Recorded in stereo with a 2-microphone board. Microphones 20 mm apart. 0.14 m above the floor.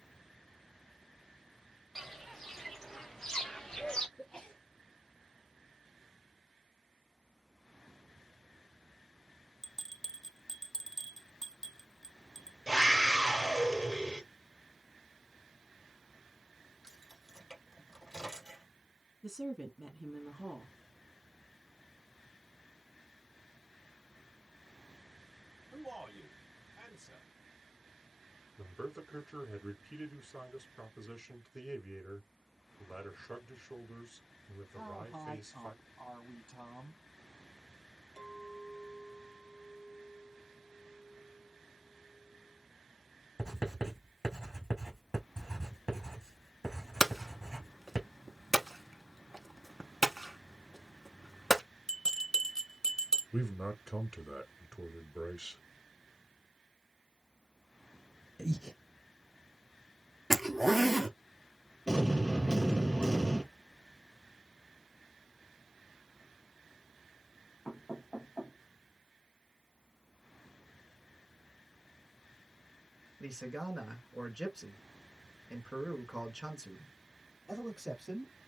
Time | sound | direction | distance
1.9 | footsteps | centre (ahead or behind) | 1.9 m
4.2 | a sneeze | 30° left (ahead or behind) | 3 m
9.6 | a bell | 20° left (ahead or behind) | 0.9 m
12.7 | a scream | 35° right (ahead or behind) | 1.8 m
16.8 | keys jangling | 20° left (ahead or behind) | 3 m
19.2 | a woman speaking | 5° right (ahead or behind) | 1.1 m
25.7 | a man speaking | 25° left (ahead or behind) | 3.5 m
28.6 | a man speaking | 10° left (ahead or behind) | 1.4 m
34.8 | a man speaking | 35° left (ahead or behind) | 4.5 m
38.2 | a clink | 5° left (ahead or behind) | 3 m
43.4 | writing | 25° left (ahead or behind) | 4 m
47.0 | hammering | centre (ahead or behind) | 0.8 m
51.9 | a bell | 20° left (ahead or behind) | 1.4 m
53.3 | a man speaking | 15° right (ahead or behind) | 1.6 m
58.4 | breathing | 25° left (ahead or behind) | 1.0 m
60.3 | a zipper | 15° left (ahead or behind) | 1.0 m
61.9 | an explosion | 35° left (ahead or behind) | 2.5 m
67.7 | knocking | 30° left (ahead or behind) | 2 m
73.2 | a man speaking | 35° right (ahead or behind) | 1.6 m
77.5 | a man speaking | 5° left (ahead or behind) | 3 m